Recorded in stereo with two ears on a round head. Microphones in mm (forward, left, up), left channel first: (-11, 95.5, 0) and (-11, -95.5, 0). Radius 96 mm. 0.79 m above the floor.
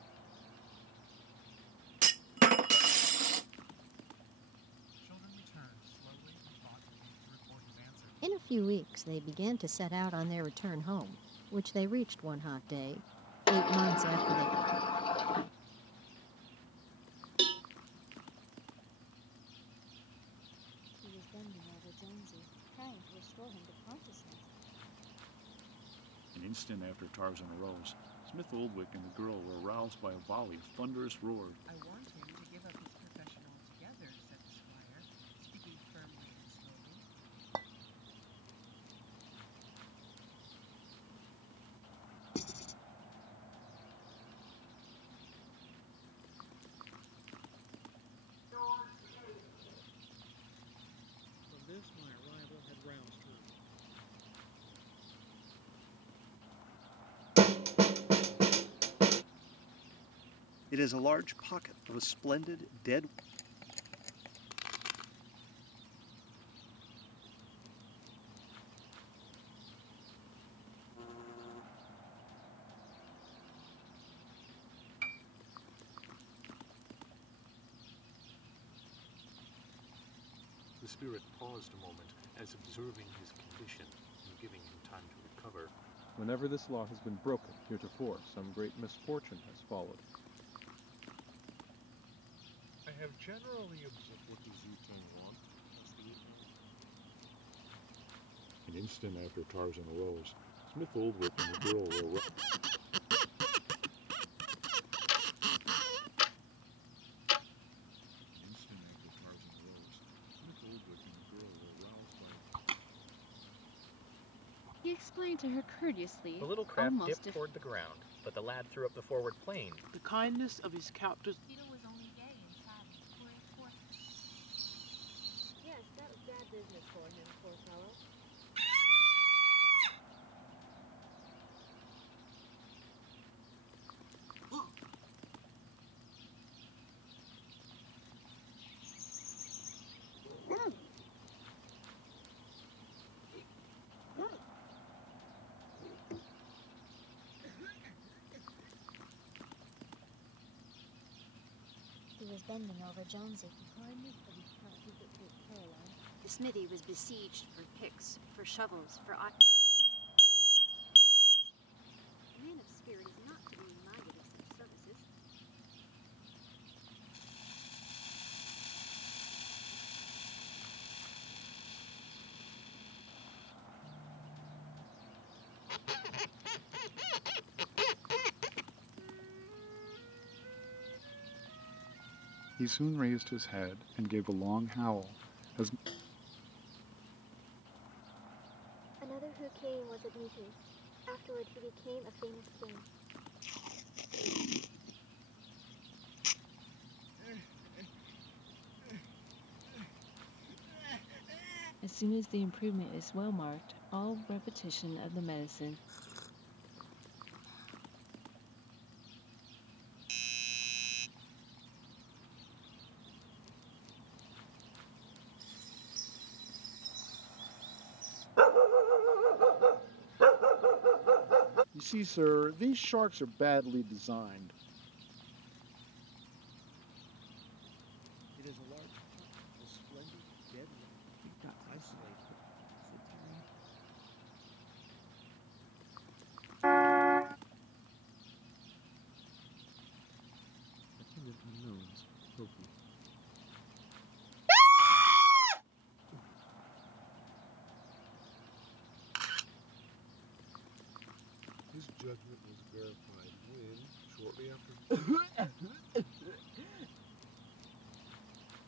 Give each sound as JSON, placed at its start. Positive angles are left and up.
{"t": 2.0, "sound": "a clunk", "side_deg": -35}
{"t": 5.0, "sound": "a man speaking", "side_deg": 85}
{"t": 8.2, "sound": "a woman speaking", "side_deg": -15}
{"t": 13.5, "sound": "a sliding door", "side_deg": 20}
{"t": 17.4, "sound": "a cowbell", "side_deg": -25}
{"t": 21.0, "sound": "a woman speaking", "side_deg": 15}
{"t": 26.4, "sound": "a man speaking", "side_deg": -65}
{"t": 31.7, "sound": "a woman speaking", "side_deg": -50}
{"t": 37.5, "sound": "a clink", "side_deg": -20}
{"t": 42.4, "sound": "writing", "side_deg": 30}
{"t": 48.5, "sound": "a sliding door", "side_deg": 45}
{"t": 51.5, "sound": "a man speaking", "side_deg": 35}
{"t": 57.4, "sound": "a snare drum", "side_deg": -25}
{"t": 60.7, "sound": "a man speaking", "side_deg": 35}
{"t": 63.2, "sound": "cutlery clinking", "side_deg": 15}
{"t": 64.5, "sound": "a pop", "side_deg": 75}
{"t": 71.0, "sound": "typing on a keyboard", "side_deg": 30}
{"t": 75.0, "sound": "a piano", "side_deg": -35}
{"t": 80.8, "sound": "a man speaking", "side_deg": 5}
{"t": 86.2, "sound": "a man speaking", "side_deg": 15}
{"t": 92.9, "sound": "a man speaking", "side_deg": -50}
{"t": 94.3, "sound": "a man speaking", "side_deg": 85}
{"t": 98.7, "sound": "a man speaking", "side_deg": -35}
{"t": 101.2, "sound": "a squeak", "side_deg": -45}
{"t": 105.1, "sound": "ticking", "side_deg": 60}
{"t": 108.3, "sound": "a man speaking", "side_deg": -85}
{"t": 112.5, "sound": "a crack", "side_deg": -25}
{"t": 114.8, "sound": "a woman speaking", "side_deg": 45}
{"t": 116.4, "sound": "a man speaking", "side_deg": 10}
{"t": 119.9, "sound": "a woman speaking", "side_deg": -70}
{"t": 121.5, "sound": "a woman speaking", "side_deg": 75}
{"t": 123.9, "sound": "a bird", "side_deg": -30}
{"t": 125.6, "sound": "a woman speaking", "side_deg": -40}
{"t": 128.6, "sound": "a scream", "side_deg": -30}
{"t": 134.5, "sound": "a shout", "side_deg": -60}
{"t": 138.6, "sound": "a bird", "side_deg": 90}
{"t": 140.2, "sound": "a dog barking", "side_deg": 45}
{"t": 146.1, "sound": "knocking", "side_deg": 45}
{"t": 147.4, "sound": "a cough", "side_deg": -50}
{"t": 152.2, "sound": "a woman speaking", "side_deg": -20}
{"t": 153.6, "sound": "a woman speaking", "side_deg": 10}
{"t": 156.2, "sound": "a woman speaking", "side_deg": -70}
{"t": 159.4, "sound": "an alarm", "side_deg": 30}
{"t": 162.3, "sound": "a woman speaking", "side_deg": 65}
{"t": 167.1, "sound": "keys jangling", "side_deg": 25}
{"t": 173.6, "sound": "a phone buzzing", "side_deg": 20}
{"t": 175.7, "sound": "a squeak", "side_deg": 45}
{"t": 179.0, "sound": "a flute", "side_deg": -75}
{"t": 182.6, "sound": "a man speaking", "side_deg": -5}
{"t": 185.9, "sound": "a snare drum", "side_deg": 20}
{"t": 189.0, "sound": "a woman speaking", "side_deg": -5}
{"t": 193.4, "sound": "tape being pulled", "side_deg": 75}
{"t": 197.2, "sound": "crying", "side_deg": -50}
{"t": 201.8, "sound": "a woman speaking", "side_deg": 25}
{"t": 205.9, "sound": "a gasp", "side_deg": 15}
{"t": 210.1, "sound": "a doorbell", "side_deg": -80}
{"t": 215.4, "sound": "a bird", "side_deg": -40}
{"t": 218.4, "sound": "a dog barking", "side_deg": -75}
{"t": 221.7, "sound": "a man speaking", "side_deg": -30}
{"t": 228.4, "sound": "a man speaking", "side_deg": -30}
{"t": 231.2, "sound": "a woman speaking", "side_deg": -70}
{"t": 236.6, "sound": "a car horn", "side_deg": -5}
{"t": 241.0, "sound": "a man speaking", "side_deg": 20}
{"t": 244.5, "sound": "a scream", "side_deg": -10}
{"t": 246.1, "sound": "breathing", "side_deg": -35}
{"t": 249.2, "sound": "a camera shutter", "side_deg": -80}
{"t": 251.7, "sound": "a man speaking", "side_deg": -60}
{"t": 254.9, "sound": "a cough", "side_deg": -25}